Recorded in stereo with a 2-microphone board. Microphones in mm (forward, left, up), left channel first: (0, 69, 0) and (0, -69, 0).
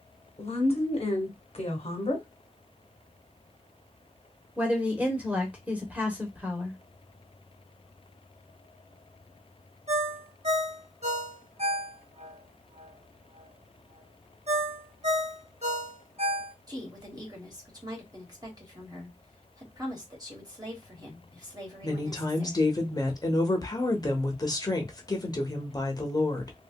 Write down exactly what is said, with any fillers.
London and the Alhambra? Whether the intellect is a passive power. She, with an eagerness which might have been expected from her, had promised that she would slave for him if slavery were necessary. Many times David met and overpowered them with the strength given to him by the Lord.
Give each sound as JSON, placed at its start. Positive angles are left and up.
{"t": 0.4, "sound": "a woman speaking", "side_deg": 45, "distance_m": 1.5}
{"t": 4.6, "sound": "a woman speaking", "side_deg": -10, "distance_m": 1.4}
{"t": 9.9, "sound": "a ringtone", "side_deg": -50, "distance_m": 1.1}
{"t": 16.7, "sound": "a woman speaking", "side_deg": -30, "distance_m": 1.7}
{"t": 21.8, "sound": "a woman speaking", "side_deg": 25, "distance_m": 1.0}